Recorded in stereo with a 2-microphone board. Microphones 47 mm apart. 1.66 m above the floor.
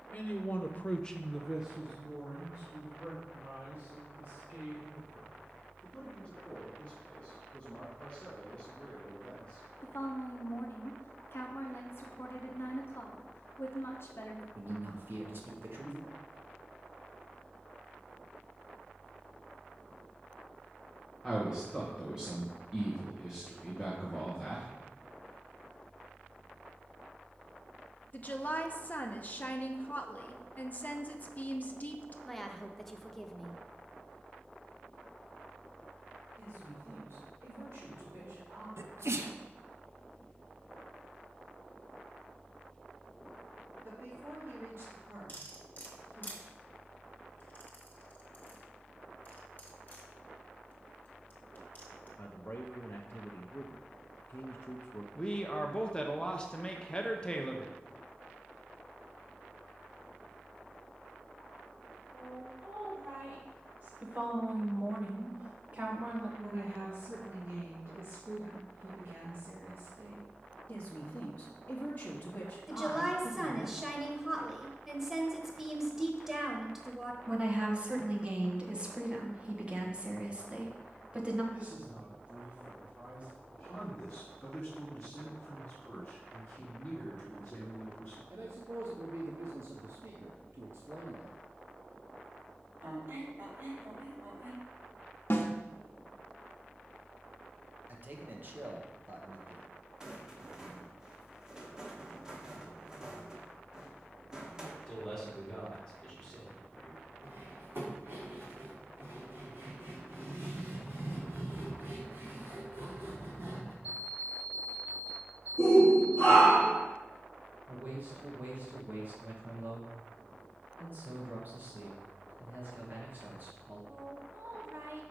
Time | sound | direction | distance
0.1 | a man speaking | 40° left (ahead or behind) | 1.2 m
5.8 | a man speaking | 30° left (ahead or behind) | 2.5 m
9.8 | a woman speaking | 60° left (ahead or behind) | 0.8 m
14.6 | a man speaking | 60° right (ahead or behind) | 1.5 m
21.2 | a man speaking | 15° right (ahead or behind) | 1.4 m
28.1 | a woman speaking | 40° left (ahead or behind) | 0.7 m
32.2 | a woman speaking | 10° left (ahead or behind) | 0.7 m
36.4 | a woman speaking | 75° right (ahead or behind) | 3 m
38.8 | a sneeze | 70° right (ahead or behind) | 0.7 m
43.8 | a woman speaking | 65° right (ahead or behind) | 3 m
45.3 | cutlery clinking | 40° left (ahead or behind) | 1.4 m
52.2 | a man speaking | 55° left (ahead or behind) | 0.5 m
55.1 | a man speaking | 20° left (ahead or behind) | 0.6 m
62.1 | a woman speaking | 45° right (ahead or behind) | 4 m
64.0 | a woman speaking | 30° right (ahead or behind) | 1.4 m
66.4 | a woman speaking | 60° right (ahead or behind) | 1.6 m
70.7 | a woman speaking | 35° left (ahead or behind) | 0.9 m
72.7 | a woman speaking | 5° right (ahead or behind) | 1.0 m
77.3 | a woman speaking | 25° right (ahead or behind) | 1.5 m
81.5 | a man speaking | 30° right (ahead or behind) | 1.9 m
83.5 | a man speaking | 20° left (ahead or behind) | 1.4 m
88.3 | a man speaking | 75° right (ahead or behind) | 0.8 m
92.8 | a squeak | 55° right (ahead or behind) | 2.5 m
95.3 | a snare drum | 55° left (ahead or behind) | 0.8 m
97.9 | a man speaking | 45° right (ahead or behind) | 1.2 m
100.0 | a rattle | 15° right (ahead or behind) | 1.2 m
104.9 | a man speaking | 10° left (ahead or behind) | 4 m
107.2 | cutlery clinking | 65° right (ahead or behind) | 3 m
113.8 | an alarm clock | 20° right (ahead or behind) | 2.5 m
115.6 | a shout | 20° left (ahead or behind) | 1.4 m
117.7 | a man speaking | 45° right (ahead or behind) | 1.6 m
123.9 | a woman speaking | 70° right (ahead or behind) | 1.3 m